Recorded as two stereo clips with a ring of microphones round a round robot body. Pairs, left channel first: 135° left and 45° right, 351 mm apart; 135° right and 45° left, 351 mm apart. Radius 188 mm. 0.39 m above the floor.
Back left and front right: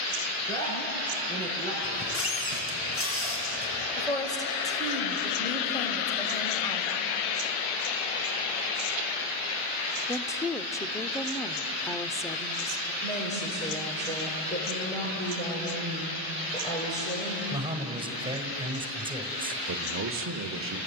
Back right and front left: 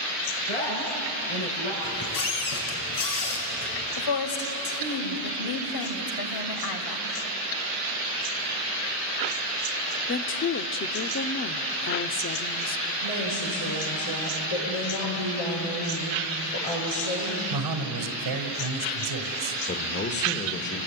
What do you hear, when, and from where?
0.5 s a woman speaking: 145° right, 7.5 m
1.8 s a squeak: 170° right, 4 m
4.0 s a woman speaking: 145° right, 2.5 m
10.1 s a woman speaking: 150° right, 0.9 m
13.0 s a woman speaking: 150° right, 9.5 m
17.5 s a man speaking: 30° left, 1.9 m
19.7 s a man speaking: 85° right, 1.6 m